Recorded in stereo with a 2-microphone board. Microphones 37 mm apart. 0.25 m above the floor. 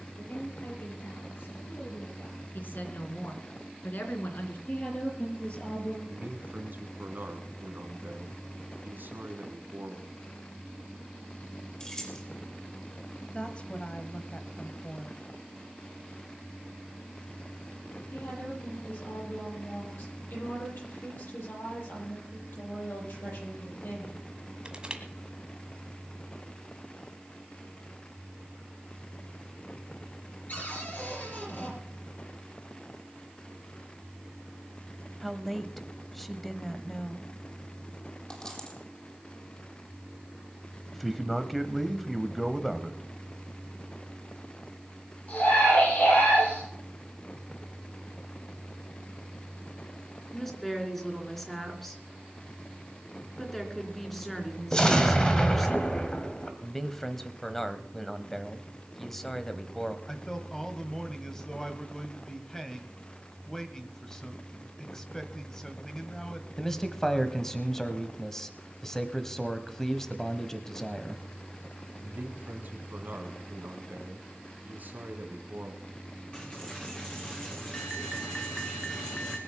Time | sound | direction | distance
0.2 | a woman speaking | 60° left (ahead or behind) | 4.5 m
2.5 | a woman speaking | 55° left (ahead or behind) | 2.5 m
4.7 | a woman speaking | 35° left (ahead or behind) | 4 m
6.0 | a man speaking | 55° right (ahead or behind) | 2 m
11.8 | keys jangling | 20° left (ahead or behind) | 3.5 m
13.3 | a woman speaking | 30° left (ahead or behind) | 1.1 m
18.1 | a woman speaking | 65° left (ahead or behind) | 8.5 m
24.6 | crushing | 25° right (ahead or behind) | 1.6 m
30.5 | a cupboard door | 50° left (ahead or behind) | 4.5 m
35.2 | a woman speaking | 5° left (ahead or behind) | 0.9 m
38.3 | a dropped coin | 20° left (ahead or behind) | 3.5 m
40.9 | a man speaking | centre (ahead or behind) | 0.9 m
45.3 | a scream | 40° left (ahead or behind) | 8 m
50.3 | a woman speaking | 5° left (ahead or behind) | 3 m
54.7 | an explosion | 20° left (ahead or behind) | 1.6 m
56.6 | a man speaking | 5° left (ahead or behind) | 1.0 m
60.1 | a man speaking | 15° left (ahead or behind) | 1.1 m
66.6 | a man speaking | 10° left (ahead or behind) | 1.1 m
72.0 | a man speaking | 50° right (ahead or behind) | 2.0 m
76.3 | a dropped coin | 25° left (ahead or behind) | 2 m